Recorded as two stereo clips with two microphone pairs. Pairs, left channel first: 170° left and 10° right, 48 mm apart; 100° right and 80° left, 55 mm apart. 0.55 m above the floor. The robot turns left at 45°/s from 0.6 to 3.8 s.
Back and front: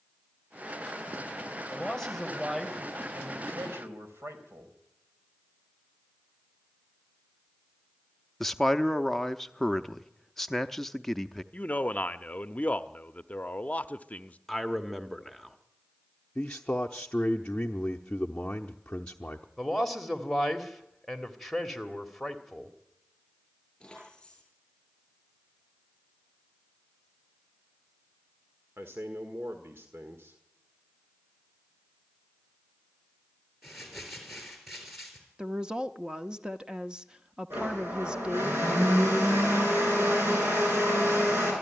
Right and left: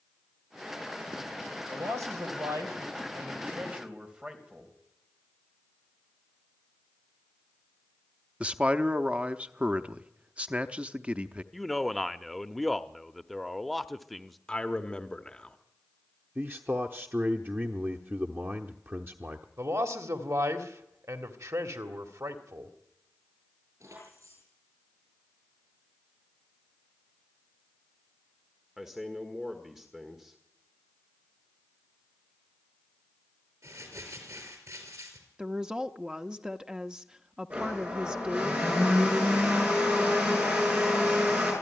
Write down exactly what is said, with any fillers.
The losses of life and the treasure were frightful. The spider arrives hurriedly, snatches the guinea pig. You know and I know, and we all know that there are a lot of things I remember now. These thoughts strayed dreamily through the mind of Prince Michael. The losses of life and of treasure were frightful. I say no more of these things. The result was that as a part of his daily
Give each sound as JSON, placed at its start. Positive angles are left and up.
{"t": 1.7, "sound": "a man speaking", "azimuth_deg": 105, "distance_m": 3.5}
{"t": 8.4, "sound": "a man speaking", "azimuth_deg": 105, "distance_m": 0.7}
{"t": 11.5, "sound": "a man speaking", "azimuth_deg": 180, "distance_m": 0.7}
{"t": 14.5, "sound": "a man speaking", "azimuth_deg": -110, "distance_m": 1.2}
{"t": 16.4, "sound": "a man speaking", "azimuth_deg": 115, "distance_m": 0.9}
{"t": 19.6, "sound": "a man speaking", "azimuth_deg": 80, "distance_m": 1.9}
{"t": 23.8, "sound": "keys jangling", "azimuth_deg": 95, "distance_m": 9.5}
{"t": 28.8, "sound": "a man speaking", "azimuth_deg": -5, "distance_m": 1.5}
{"t": 33.6, "sound": "crumpling", "azimuth_deg": 80, "distance_m": 5.0}
{"t": 35.4, "sound": "a woman speaking", "azimuth_deg": 30, "distance_m": 0.8}
{"t": 37.5, "sound": "a blender", "azimuth_deg": 25, "distance_m": 8.0}